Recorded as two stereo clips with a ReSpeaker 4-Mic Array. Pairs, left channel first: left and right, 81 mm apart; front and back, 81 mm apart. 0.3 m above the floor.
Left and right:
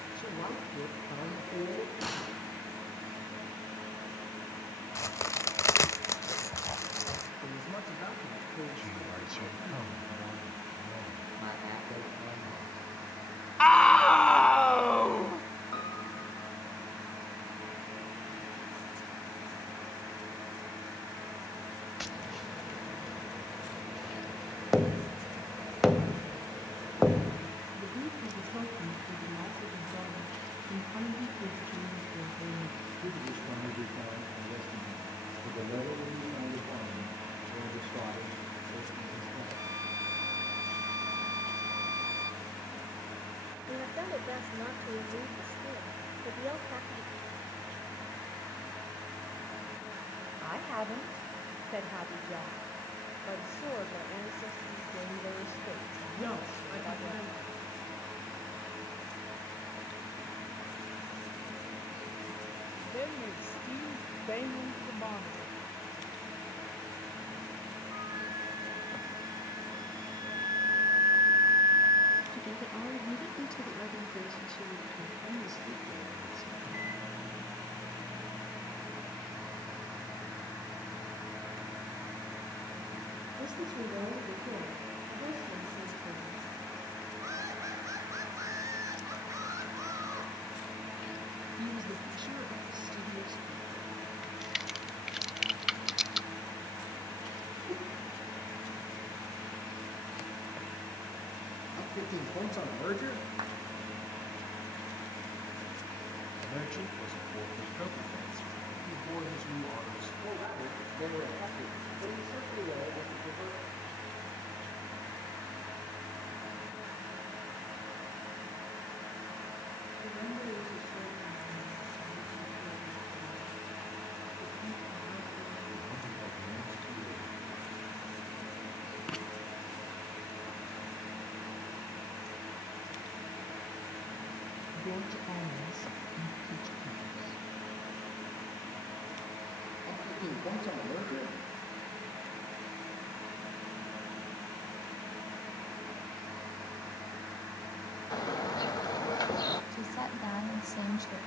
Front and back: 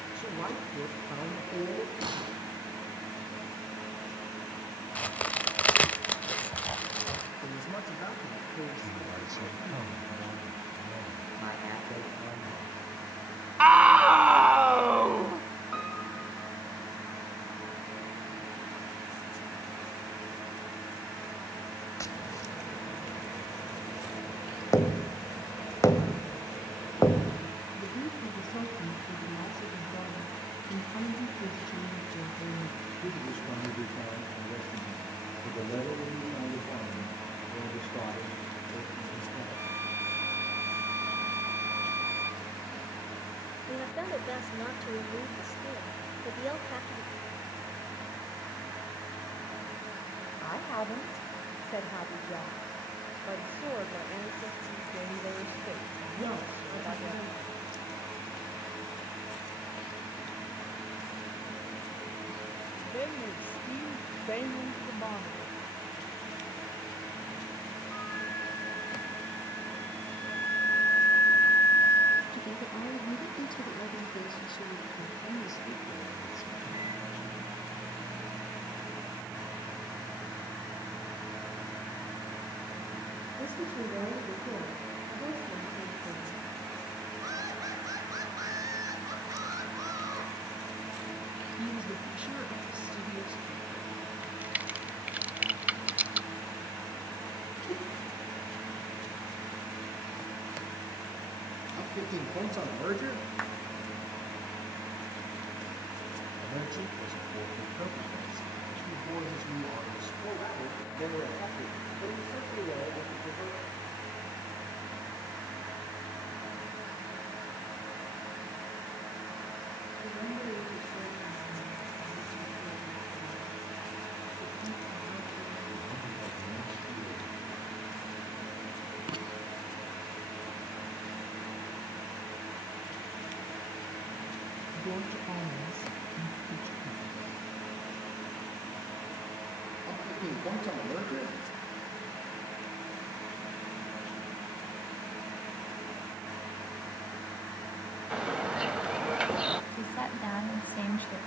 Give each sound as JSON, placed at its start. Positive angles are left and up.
{"t": 0.1, "sound": "a man speaking", "azimuth_deg": 100, "distance_m": 5.0}
{"t": 2.0, "sound": "a gunshot", "azimuth_deg": 180, "distance_m": 1.8}
{"t": 5.0, "sound": "a crack", "azimuth_deg": 65, "distance_m": 0.5}
{"t": 7.4, "sound": "a man speaking", "azimuth_deg": 50, "distance_m": 3.0}
{"t": 8.8, "sound": "a man speaking", "azimuth_deg": -165, "distance_m": 2.0}
{"t": 11.4, "sound": "a man speaking", "azimuth_deg": -125, "distance_m": 5.5}
{"t": 13.6, "sound": "a scream", "azimuth_deg": 145, "distance_m": 0.9}
{"t": 15.7, "sound": "a piano", "azimuth_deg": 95, "distance_m": 4.0}
{"t": 22.0, "sound": "tapping", "azimuth_deg": 0, "distance_m": 1.9}
{"t": 27.8, "sound": "a woman speaking", "azimuth_deg": -25, "distance_m": 3.5}
{"t": 33.0, "sound": "a man speaking", "azimuth_deg": -80, "distance_m": 5.0}
{"t": 39.5, "sound": "a violin", "azimuth_deg": -125, "distance_m": 0.7}
{"t": 43.7, "sound": "a woman speaking", "azimuth_deg": -100, "distance_m": 1.1}
{"t": 50.4, "sound": "a woman speaking", "azimuth_deg": -20, "distance_m": 1.2}
{"t": 53.3, "sound": "a woman speaking", "azimuth_deg": 125, "distance_m": 1.3}
{"t": 56.2, "sound": "a woman speaking", "azimuth_deg": -170, "distance_m": 4.5}
{"t": 62.8, "sound": "a woman speaking", "azimuth_deg": 50, "distance_m": 1.0}
{"t": 67.9, "sound": "a flute", "azimuth_deg": -60, "distance_m": 2.5}
{"t": 72.3, "sound": "a woman speaking", "azimuth_deg": 10, "distance_m": 3.0}
{"t": 75.2, "sound": "a man speaking", "azimuth_deg": -45, "distance_m": 6.5}
{"t": 76.6, "sound": "a microwave", "azimuth_deg": -155, "distance_m": 4.5}
{"t": 83.4, "sound": "a woman speaking", "azimuth_deg": -115, "distance_m": 6.5}
{"t": 87.2, "sound": "laughter", "azimuth_deg": -135, "distance_m": 5.5}
{"t": 91.6, "sound": "a woman speaking", "azimuth_deg": -105, "distance_m": 2.5}
{"t": 94.2, "sound": "a crack", "azimuth_deg": -165, "distance_m": 0.6}
{"t": 97.7, "sound": "a whoosh", "azimuth_deg": -50, "distance_m": 8.0}
{"t": 101.8, "sound": "a man speaking", "azimuth_deg": 135, "distance_m": 4.5}
{"t": 103.4, "sound": "a clap", "azimuth_deg": -85, "distance_m": 3.0}
{"t": 106.4, "sound": "a man speaking", "azimuth_deg": 170, "distance_m": 2.5}
{"t": 110.2, "sound": "a man speaking", "azimuth_deg": -60, "distance_m": 7.0}
{"t": 120.0, "sound": "a woman speaking", "azimuth_deg": 135, "distance_m": 5.0}
{"t": 125.7, "sound": "a man speaking", "azimuth_deg": -150, "distance_m": 9.0}
{"t": 129.1, "sound": "writing", "azimuth_deg": 175, "distance_m": 0.9}
{"t": 134.8, "sound": "a woman speaking", "azimuth_deg": 120, "distance_m": 4.0}
{"t": 139.9, "sound": "a man speaking", "azimuth_deg": 115, "distance_m": 8.0}
{"t": 148.1, "sound": "a bird", "azimuth_deg": 105, "distance_m": 0.6}
{"t": 149.7, "sound": "a woman speaking", "azimuth_deg": 65, "distance_m": 1.9}